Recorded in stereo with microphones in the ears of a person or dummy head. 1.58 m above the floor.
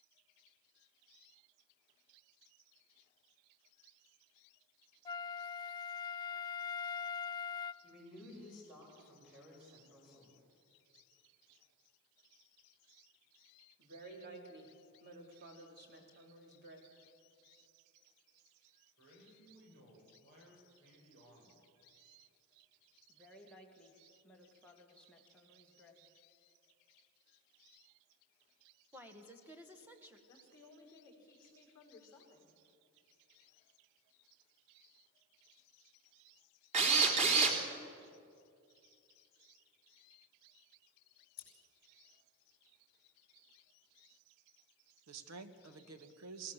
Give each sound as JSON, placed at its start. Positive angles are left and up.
{"t": 5.0, "sound": "a flute", "side_deg": 25, "distance_m": 0.5}
{"t": 7.8, "sound": "a man speaking", "side_deg": -5, "distance_m": 7.5}
{"t": 13.8, "sound": "a woman speaking", "side_deg": -50, "distance_m": 4.0}
{"t": 19.0, "sound": "a man speaking", "side_deg": -65, "distance_m": 8.0}
{"t": 23.1, "sound": "a woman speaking", "side_deg": 10, "distance_m": 2.5}
{"t": 28.9, "sound": "a woman speaking", "side_deg": -10, "distance_m": 1.7}
{"t": 30.3, "sound": "a woman speaking", "side_deg": 20, "distance_m": 5.5}
{"t": 36.7, "sound": "a drill", "side_deg": -35, "distance_m": 3.5}
{"t": 41.4, "sound": "scissors", "side_deg": 25, "distance_m": 6.5}
{"t": 45.1, "sound": "a woman speaking", "side_deg": -85, "distance_m": 1.6}